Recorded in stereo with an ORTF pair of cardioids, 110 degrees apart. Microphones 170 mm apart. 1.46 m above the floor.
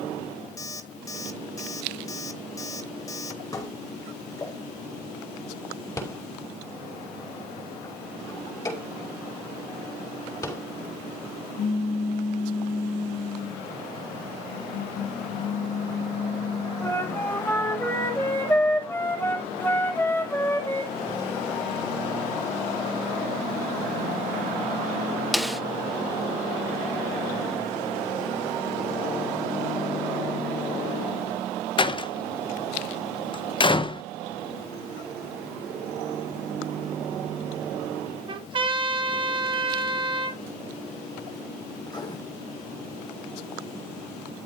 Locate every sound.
0.6 s an alarm clock: 20° left, 1.8 m
3.5 s dishes clattering: 20° left, 5 m
6.0 s a rattle: 20° left, 6 m
11.6 s a pop: 50° left, 0.8 m
16.8 s a flute: 15° left, 5.5 m
25.3 s a snare drum: straight ahead, 1.0 m
31.8 s a door slam: 30° left, 1.1 m
38.3 s a trumpet: 30° right, 3 m
41.8 s writing: 25° left, 3.5 m